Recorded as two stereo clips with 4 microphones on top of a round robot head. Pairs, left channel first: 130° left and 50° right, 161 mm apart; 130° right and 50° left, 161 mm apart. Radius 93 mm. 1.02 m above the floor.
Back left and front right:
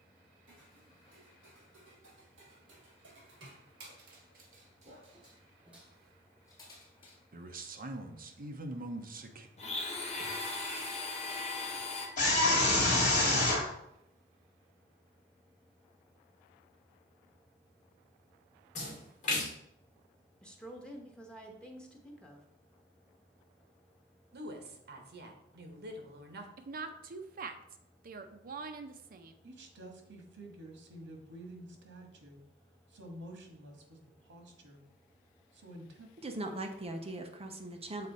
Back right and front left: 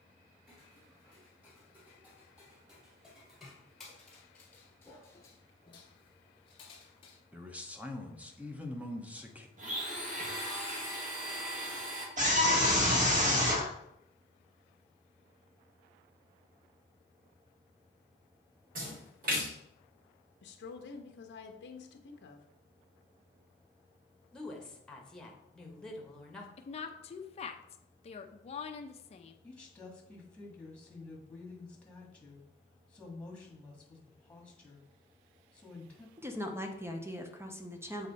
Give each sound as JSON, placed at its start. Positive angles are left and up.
{"t": 0.5, "sound": "footsteps", "azimuth_deg": -30, "distance_m": 3.0}
{"t": 7.3, "sound": "a man speaking", "azimuth_deg": -30, "distance_m": 1.0}
{"t": 9.6, "sound": "a blender", "azimuth_deg": 85, "distance_m": 1.5}
{"t": 12.2, "sound": "a scream", "azimuth_deg": 90, "distance_m": 2.5}
{"t": 18.8, "sound": "a splash", "azimuth_deg": 85, "distance_m": 2.5}
{"t": 20.4, "sound": "a woman speaking", "azimuth_deg": -140, "distance_m": 0.9}
{"t": 24.3, "sound": "a woman speaking", "azimuth_deg": -45, "distance_m": 1.3}
{"t": 26.6, "sound": "a woman speaking", "azimuth_deg": -80, "distance_m": 0.6}
{"t": 29.4, "sound": "a woman speaking", "azimuth_deg": -50, "distance_m": 1.5}
{"t": 36.2, "sound": "a woman speaking", "azimuth_deg": -20, "distance_m": 0.9}